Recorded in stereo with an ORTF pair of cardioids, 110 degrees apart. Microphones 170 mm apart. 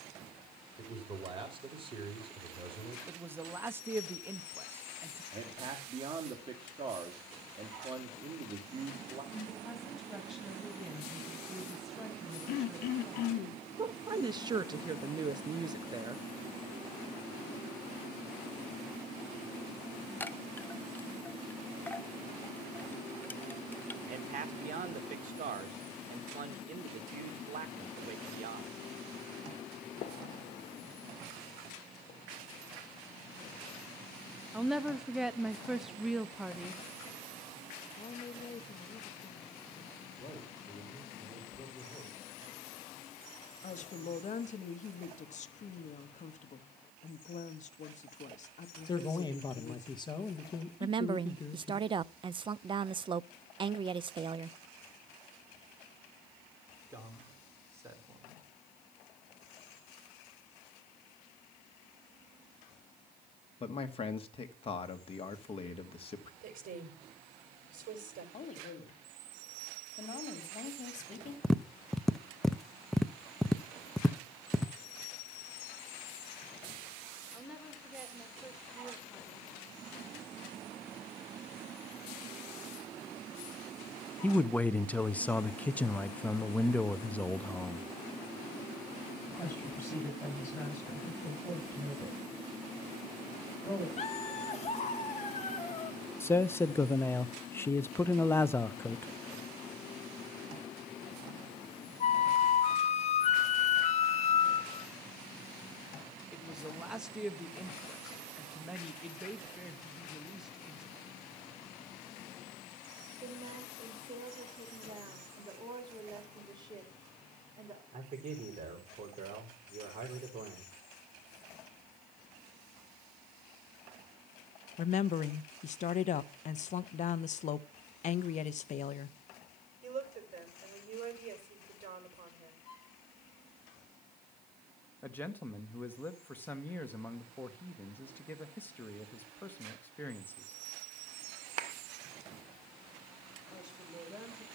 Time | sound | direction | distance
0.8 | a man speaking | 30° right | 4.5 m
3.1 | a man speaking | 15° right | 1.1 m
5.3 | a man speaking | 30° right | 2.5 m
9.3 | a woman speaking | straight ahead | 8.5 m
12.5 | throat clearing | 70° left | 0.5 m
13.8 | a woman speaking | 25° right | 0.9 m
20.2 | a chime | 10° left | 0.6 m
24.1 | a man speaking | 55° right | 1.9 m
30.0 | a gunshot | 55° left | 1.7 m
34.5 | a woman speaking | 5° right | 0.7 m
38.0 | a woman speaking | 30° left | 1.7 m
40.2 | a man speaking | 15° left | 5 m
43.6 | a woman speaking | 45° left | 1.5 m
48.9 | a man speaking | 25° left | 1.4 m
50.8 | a woman speaking | 30° right | 0.6 m
56.9 | a man speaking | 15° right | 3.5 m
63.6 | a man speaking | 35° left | 1.9 m
66.4 | a woman speaking | 50° right | 5.5 m
68.3 | a woman speaking | 45° left | 3 m
71.4 | tapping | straight ahead | 0.6 m
77.3 | a woman speaking | 5° right | 3 m
84.2 | a man speaking | 10° left | 0.8 m
89.3 | a woman speaking | 10° left | 7 m
94.0 | laughter | 40° left | 3 m
96.2 | a man speaking | 15° left | 0.7 m
102.0 | a flute | 40° left | 0.7 m
106.3 | a man speaking | 5° right | 1.4 m
113.2 | a woman speaking | 25° right | 5 m
117.9 | a man speaking | 40° right | 5 m
124.8 | a woman speaking | 45° left | 0.9 m
129.8 | a woman speaking | 45° right | 5.5 m
132.7 | a violin | 25° left | 9.5 m
135.0 | a man speaking | 10° left | 1.8 m
141.6 | a clap | 50° right | 1.2 m
143.5 | a woman speaking | 5° right | 7 m